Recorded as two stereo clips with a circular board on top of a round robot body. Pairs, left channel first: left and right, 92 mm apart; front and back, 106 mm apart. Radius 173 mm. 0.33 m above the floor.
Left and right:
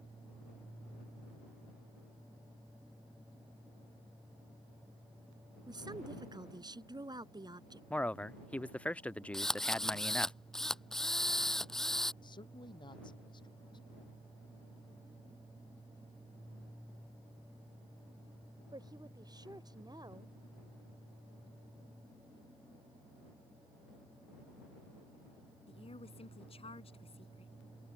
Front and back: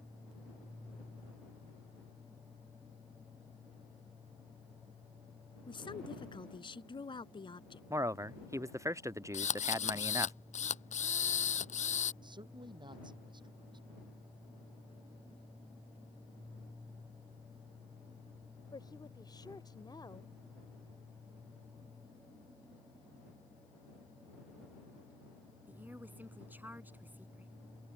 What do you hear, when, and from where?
5.7 s a woman speaking: 45° right
7.9 s a man speaking: 150° left
9.3 s a drill: 5° left
12.2 s a man speaking: 130° left
18.7 s a woman speaking: 50° right
25.7 s a woman speaking: 105° left